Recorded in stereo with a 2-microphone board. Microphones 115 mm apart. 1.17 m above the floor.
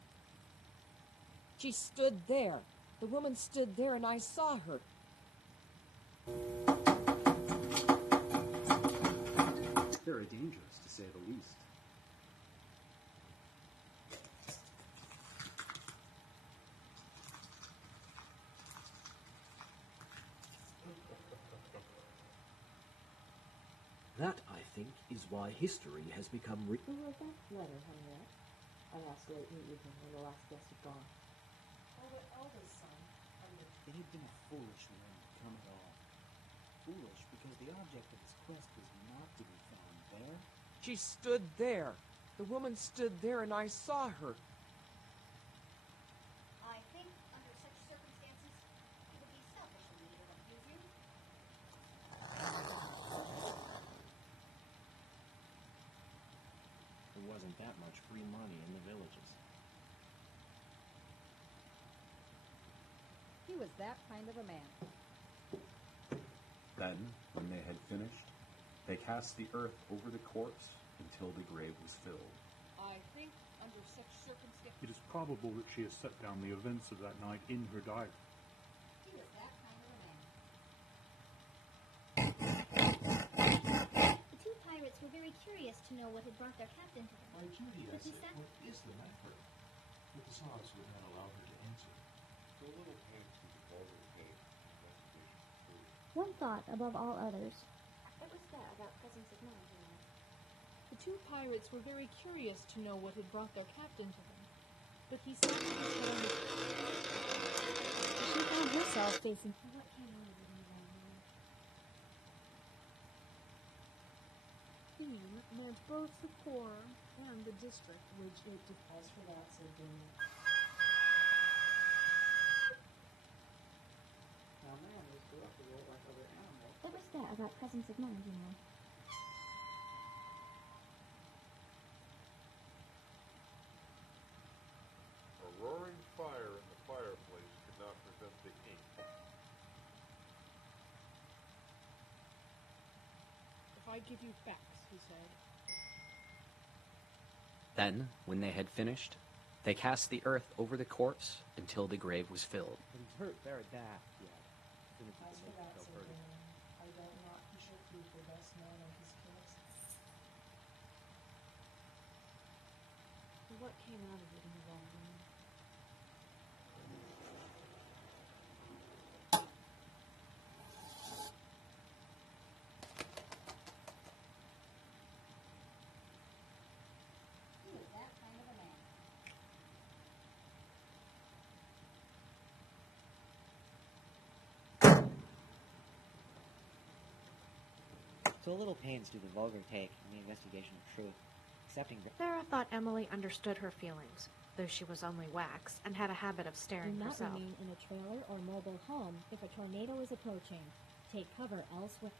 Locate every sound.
1.6 s a woman speaking: 55° left (ahead or behind), 0.6 m
6.3 s dripping: 15° left (ahead or behind), 1.9 m
10.1 s a man speaking: 25° left (ahead or behind), 2.0 m
14.1 s tearing paper: 20° left (ahead or behind), 4.5 m
20.8 s laughter: 75° left (ahead or behind), 3 m
24.1 s a man speaking: 20° left (ahead or behind), 1.1 m
26.9 s a woman speaking: 35° left (ahead or behind), 3 m
32.0 s a woman speaking: 60° left (ahead or behind), 9 m
33.9 s a man speaking: 70° left (ahead or behind), 2 m
40.8 s a woman speaking: 5° right (ahead or behind), 0.7 m
46.6 s a woman speaking: 75° left (ahead or behind), 9 m
51.7 s a zipper: 40° left (ahead or behind), 1.8 m
57.1 s a man speaking: 70° left (ahead or behind), 1.5 m
63.5 s a woman speaking: 5° right (ahead or behind), 0.6 m
64.8 s footsteps: 35° right (ahead or behind), 2.5 m; by 67.5 s 50° left (ahead or behind), 1.7 m
66.8 s a man speaking: 20° left (ahead or behind), 1.6 m
72.8 s a woman speaking: 65° right (ahead or behind), 1.7 m
74.8 s a man speaking: 20° left (ahead or behind), 1.1 m
79.0 s a woman speaking: 50° left (ahead or behind), 9.5 m
82.2 s sawing: 25° left (ahead or behind), 1.2 m
84.3 s a woman speaking: 70° left (ahead or behind), 2 m
87.3 s a man speaking: 55° left (ahead or behind), 8.5 m
92.6 s a man speaking: 65° right (ahead or behind), 2.5 m
96.2 s a woman speaking: 25° right (ahead or behind), 0.7 m
98.2 s a woman speaking: 20° left (ahead or behind), 3.5 m
100.9 s a woman speaking: 55° left (ahead or behind), 1.3 m
105.4 s a dropped coin: 5° left (ahead or behind), 0.6 m
108.2 s a woman speaking: 45° left (ahead or behind), 0.7 m
109.6 s a woman speaking: 85° left, 8.5 m
115.0 s a woman speaking: 40° left (ahead or behind), 0.8 m
118.9 s a woman speaking: 85° left, 7 m
120.2 s a flute: 5° left (ahead or behind), 1.2 m
124.6 s a man speaking: 80° left, 4.5 m
126.8 s a woman speaking: 30° right (ahead or behind), 2 m
129.1 s a trumpet: 55° left (ahead or behind), 5 m
135.4 s a man speaking: 10° left (ahead or behind), 4 m
139.0 s a piano: 15° right (ahead or behind), 1.2 m
143.8 s a woman speaking: 70° left (ahead or behind), 1.1 m
145.7 s a bell: 15° right (ahead or behind), 3.5 m
147.8 s a man speaking: 10° right (ahead or behind), 0.6 m
152.9 s a man speaking: 15° right (ahead or behind), 0.7 m
155.2 s a woman speaking: 60° left (ahead or behind), 9 m
159.7 s keys jangling: 80° left, 9 m
163.5 s a woman speaking: 5° left (ahead or behind), 3.5 m
166.6 s a toilet flushing: 65° left (ahead or behind), 7 m
169.3 s a thud: 30° right (ahead or behind), 1.4 m
172.8 s a bird: 5° left (ahead or behind), 1.8 m
177.6 s a woman speaking: 50° left (ahead or behind), 7 m
179.3 s a finger snap: 80° left, 5 m
184.8 s a door slam: 25° left (ahead or behind), 1.0 m
188.4 s a man speaking: 80° right, 0.9 m
192.2 s a woman speaking: 5° left (ahead or behind), 1.0 m
196.8 s a woman speaking: 50° right (ahead or behind), 0.8 m